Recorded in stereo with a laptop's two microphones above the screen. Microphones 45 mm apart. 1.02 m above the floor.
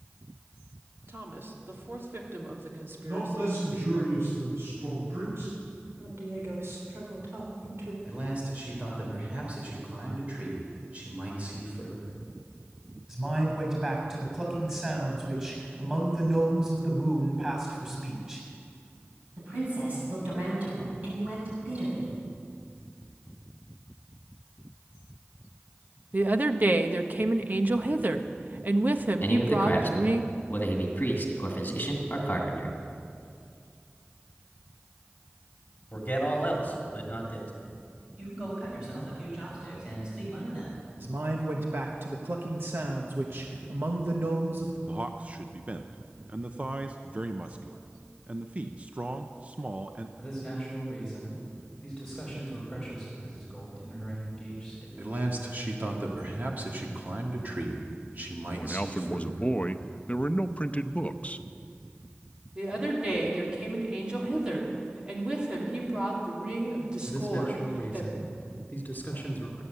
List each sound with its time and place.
1.1 s a woman speaking: 60° right (ahead or behind), 3 m
3.0 s a man speaking: 75° right (ahead or behind), 6.5 m
6.0 s a woman speaking: 80° right, 3.5 m
8.0 s a man speaking: 30° right (ahead or behind), 4 m
13.1 s a man speaking: 15° right (ahead or behind), 7 m
19.4 s a woman speaking: 35° right (ahead or behind), 7.5 m
26.1 s a woman speaking: 40° right (ahead or behind), 0.7 m
29.2 s a man speaking: 45° left (ahead or behind), 2 m
35.9 s a man speaking: 35° left (ahead or behind), 2.5 m
38.2 s a man speaking: 15° right (ahead or behind), 6 m
41.0 s a man speaking: 55° right (ahead or behind), 1.1 m
44.9 s a man speaking: 30° right (ahead or behind), 0.7 m
50.2 s a man speaking: 5° right (ahead or behind), 5 m
55.0 s a man speaking: 40° right (ahead or behind), 1.9 m
58.6 s a man speaking: 30° left (ahead or behind), 0.8 m
62.5 s a woman speaking: 20° right (ahead or behind), 2.5 m
67.1 s a man speaking: 45° left (ahead or behind), 2.5 m